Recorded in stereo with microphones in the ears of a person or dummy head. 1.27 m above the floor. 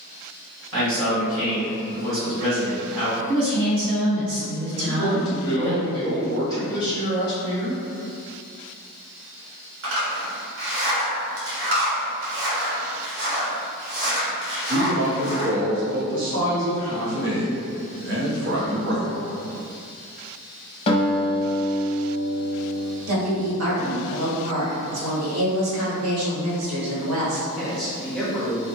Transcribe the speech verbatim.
I'm Solomon Kane. The voice was resident power. He was handsome and smooth tongued. Did you build the old orchard this year, asked Peter? We come up with goals about the size of half an acre and fragment road. W E Barton of Oak Park was one of the ablest congregational ministers in the West. Yes,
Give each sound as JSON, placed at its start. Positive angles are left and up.
{"t": 0.7, "sound": "a man speaking", "side_deg": -60, "distance_m": 1.4}
{"t": 3.3, "sound": "a woman speaking", "side_deg": -70, "distance_m": 1.4}
{"t": 4.7, "sound": "a man speaking", "side_deg": 15, "distance_m": 0.6}
{"t": 9.8, "sound": "a zipper", "side_deg": -75, "distance_m": 0.9}
{"t": 14.7, "sound": "a man speaking", "side_deg": -65, "distance_m": 0.7}
{"t": 20.9, "sound": "a guitar", "side_deg": 35, "distance_m": 0.6}
{"t": 23.1, "sound": "a woman speaking", "side_deg": -70, "distance_m": 0.9}
{"t": 27.6, "sound": "a man speaking", "side_deg": 0, "distance_m": 0.7}